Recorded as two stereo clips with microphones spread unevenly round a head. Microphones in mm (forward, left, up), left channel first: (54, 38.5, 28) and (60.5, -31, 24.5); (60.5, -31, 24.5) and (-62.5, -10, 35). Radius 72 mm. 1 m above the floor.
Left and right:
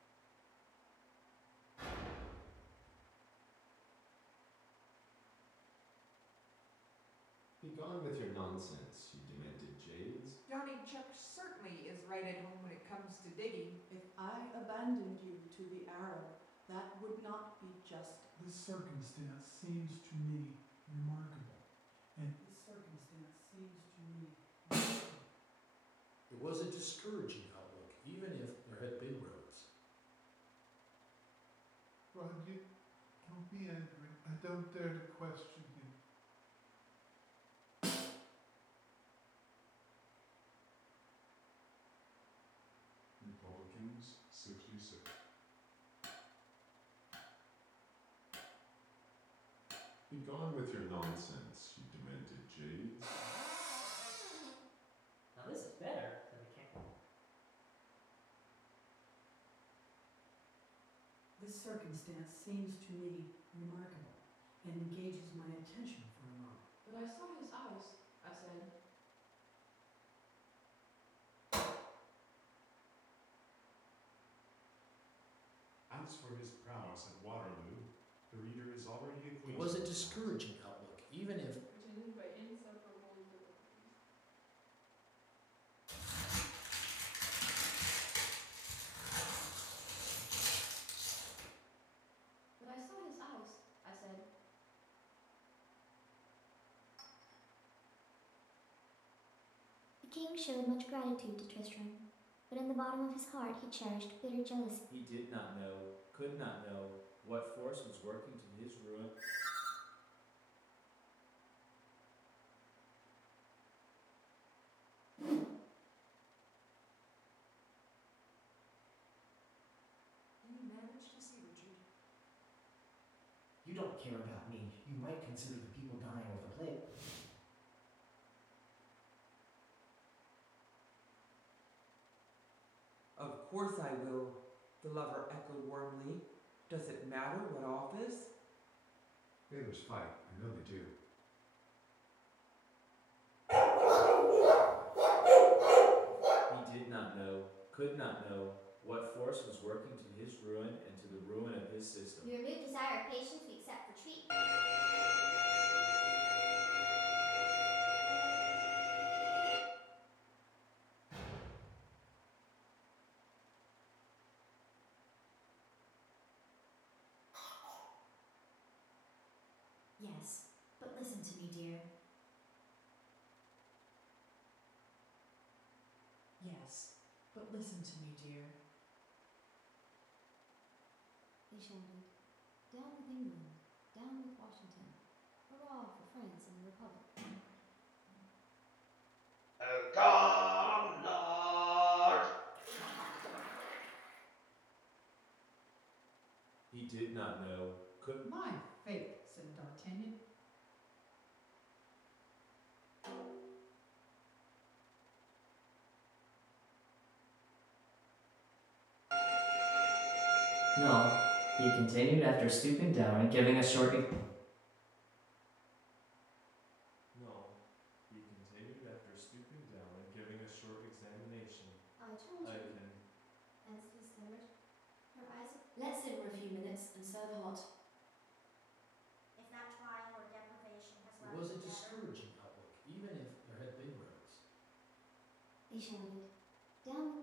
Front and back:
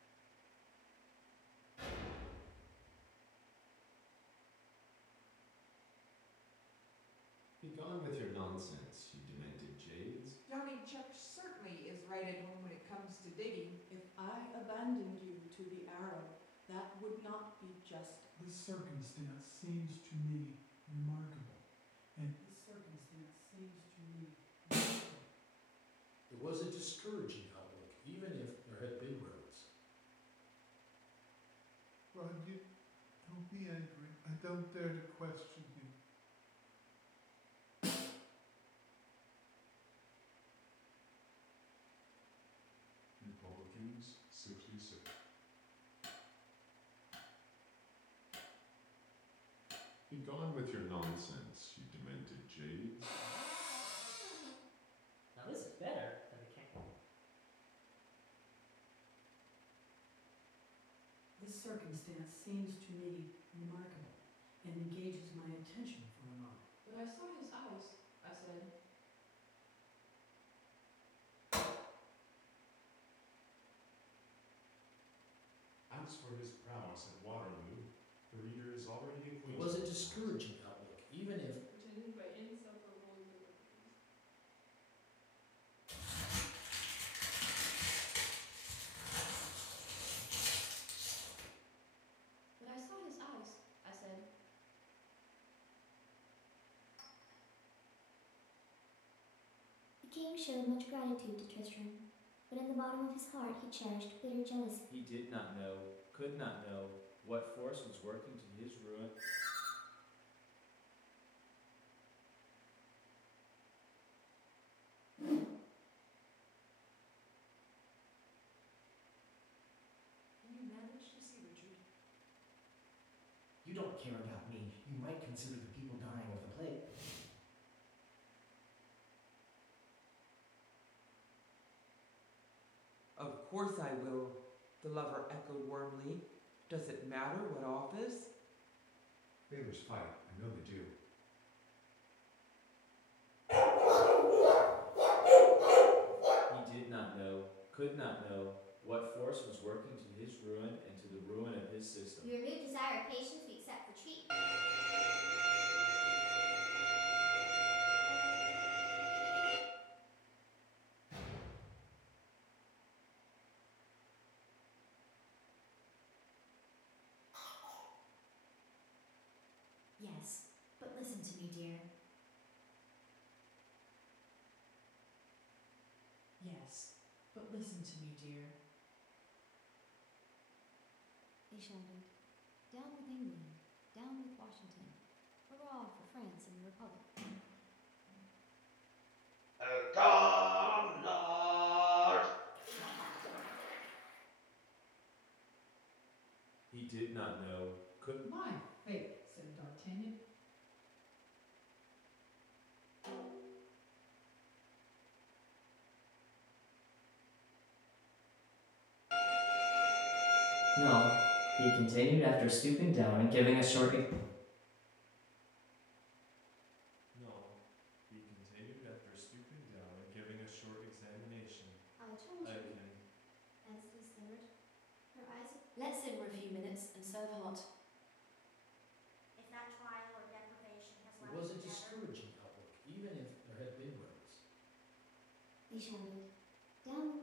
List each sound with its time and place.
1.8 s an explosion: 165° right, 1.6 m
7.6 s a man speaking: 140° left, 0.7 m
10.5 s a woman speaking: 40° left, 1.0 m
13.9 s a woman speaking: 55° right, 0.8 m
18.4 s a man speaking: 75° right, 0.8 m
22.4 s a man speaking: 175° right, 2.0 m
24.7 s a snare drum: straight behind, 0.7 m
26.3 s a man speaking: 50° left, 0.8 m
32.1 s a man speaking: 130° right, 0.7 m
37.8 s a snare drum: straight ahead, 0.8 m
43.2 s a man speaking: 125° right, 1.0 m
45.0 s a clunk: 35° right, 1.5 m
50.1 s a man speaking: 110° right, 0.7 m
53.0 s a cupboard door: 50° right, 0.7 m
55.4 s a man speaking: 160° right, 0.6 m
56.7 s knocking: 170° left, 0.8 m
61.4 s a man speaking: 135° right, 1.9 m
66.9 s a woman speaking: 175° right, 0.9 m
71.5 s a gunshot: 120° right, 1.6 m
75.9 s a man speaking: 40° right, 1.3 m
79.5 s a man speaking: straight ahead, 0.8 m
81.7 s a woman speaking: 150° right, 1.5 m
85.9 s a crack: 60° left, 1.0 m
92.6 s a woman speaking: 155° right, 0.6 m
97.0 s a clink: 45° right, 1.0 m
100.0 s a woman speaking: 15° left, 0.6 m
104.9 s a man speaking: 75° right, 0.7 m
109.2 s a ringtone: 160° right, 0.9 m
115.2 s a whoosh: 5° left, 0.6 m
120.4 s a woman speaking: 90° left, 0.6 m
123.7 s a man speaking: 145° right, 1.3 m
126.8 s a whoosh: 160° right, 1.6 m
133.2 s a woman speaking: 105° right, 0.5 m
139.5 s a man speaking: straight behind, 1.6 m
143.5 s a dog barking: 35° right, 1.2 m
146.5 s a man speaking: 55° left, 0.9 m
152.2 s a woman speaking: 175° right, 1.1 m
154.3 s a violin: 85° left, 0.6 m
161.1 s an explosion: straight behind, 1.3 m
167.3 s a cough: 140° right, 1.0 m
170.0 s a woman speaking: 105° left, 0.6 m
176.4 s a woman speaking: 85° left, 0.7 m
181.5 s a woman speaking: 95° right, 0.5 m
187.2 s a sliding door: 125° right, 0.8 m
189.6 s singing: 120° left, 0.8 m
192.6 s a splash: 30° right, 0.7 m
196.7 s a man speaking: 80° right, 1.0 m
198.2 s a woman speaking: 5° left, 1.2 m
203.0 s a snare drum: 35° right, 1.3 m
209.1 s a violin: 35° right, 0.5 m
210.8 s a man speaking: 60° right, 0.8 m
214.1 s an explosion: 5° right, 0.6 m
217.1 s a man speaking: 145° left, 0.7 m
222.0 s a woman speaking: 105° right, 1.5 m
225.8 s a woman speaking: 95° right, 1.0 m
229.4 s a woman speaking: 85° right, 1.2 m
231.2 s a man speaking: 170° right, 1.6 m
235.7 s a woman speaking: 125° right, 1.4 m